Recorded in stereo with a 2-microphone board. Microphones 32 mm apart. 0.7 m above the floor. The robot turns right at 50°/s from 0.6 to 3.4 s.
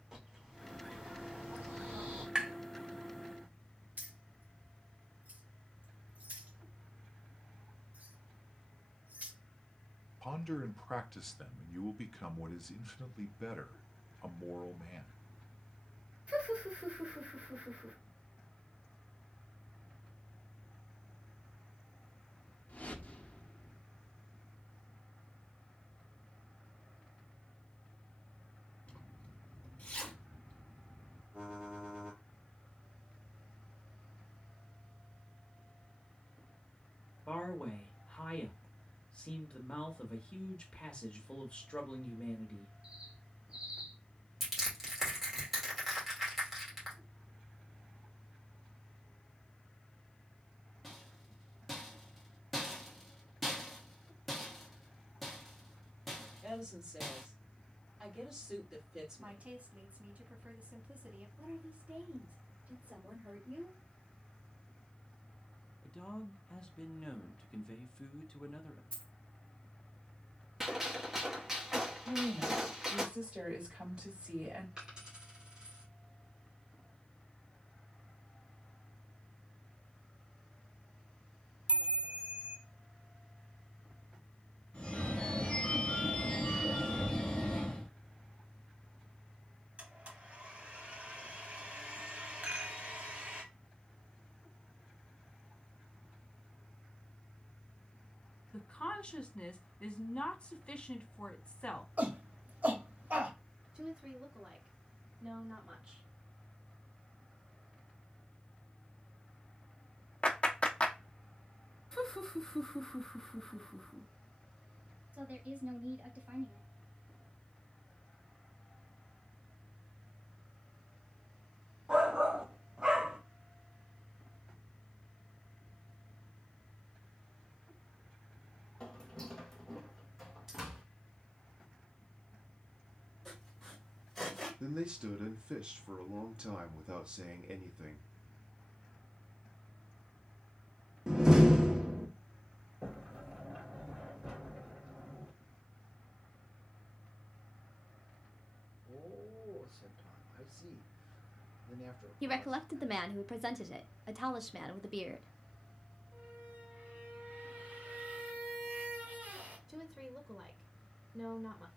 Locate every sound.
0.1 s a bird: 160° right, 1.6 m; by 2.2 s 80° right, 1.6 m
2.4 s tapping: 25° right (ahead or behind), 0.6 m; by 2.5 s 30° right (ahead or behind), 0.6 m
4.0 s keys jangling: 70° right (ahead or behind), 1.3 m
10.2 s a man speaking: 5° left (ahead or behind), 0.6 m
16.3 s laughter: 40° right (ahead or behind), 3 m
22.7 s a whoosh: 60° left (ahead or behind), 0.6 m
28.9 s a zipper: 55° left (ahead or behind), 1.5 m
31.3 s typing on a keyboard: 45° right (ahead or behind), 2.5 m
37.3 s a man speaking: 35° left (ahead or behind), 1.0 m
42.8 s a bird: 35° right (ahead or behind), 1.4 m
44.4 s crushing: 5° right (ahead or behind), 2.5 m
50.8 s a rattle: centre (ahead or behind), 1.3 m
56.4 s a woman speaking: 15° right (ahead or behind), 1.9 m
59.2 s a woman speaking: 50° right (ahead or behind), 0.9 m
61.4 s a woman speaking: 55° right (ahead or behind), 2 m
65.8 s a man speaking: 30° left (ahead or behind), 0.7 m
68.9 s a dropped coin: 35° left (ahead or behind), 1.6 m
70.6 s a gunshot: 10° right (ahead or behind), 1.3 m
72.0 s a woman speaking: 40° right (ahead or behind), 3 m
74.8 s a dropped coin: 30° right (ahead or behind), 3 m
81.7 s a chime: 40° right (ahead or behind), 0.6 m
84.7 s a phone ringing: 45° left (ahead or behind), 2 m
89.8 s a blender: 45° right (ahead or behind), 3 m
92.4 s a rattle: 65° right (ahead or behind), 1.2 m
98.5 s a woman speaking: 45° left (ahead or behind), 1.3 m
102.0 s a shout: 60° right (ahead or behind), 1.3 m
103.7 s a woman speaking: 30° right (ahead or behind), 1.8 m
110.2 s a clap: 45° left (ahead or behind), 1.0 m
111.9 s laughter: 20° left (ahead or behind), 1.0 m
115.1 s a woman speaking: 55° right (ahead or behind), 1.7 m
121.9 s a shout: 30° right (ahead or behind), 0.6 m
128.8 s footsteps: 25° left (ahead or behind), 1.4 m; by 130.8 s 20° right (ahead or behind), 1.8 m
130.5 s keys jangling: 15° right (ahead or behind), 1.1 m
133.2 s sawing: 10° left (ahead or behind), 2.5 m
134.6 s a man speaking: 35° right (ahead or behind), 0.7 m
141.1 s a door slam: 25° right (ahead or behind), 0.8 m
142.8 s a sliding door: 15° right (ahead or behind), 2.5 m
148.8 s a man speaking: 10° left (ahead or behind), 2.0 m
152.2 s a woman speaking: 5° right (ahead or behind), 0.5 m
156.1 s a squeak: 70° right (ahead or behind), 1.5 m
159.7 s a woman speaking: centre (ahead or behind), 0.7 m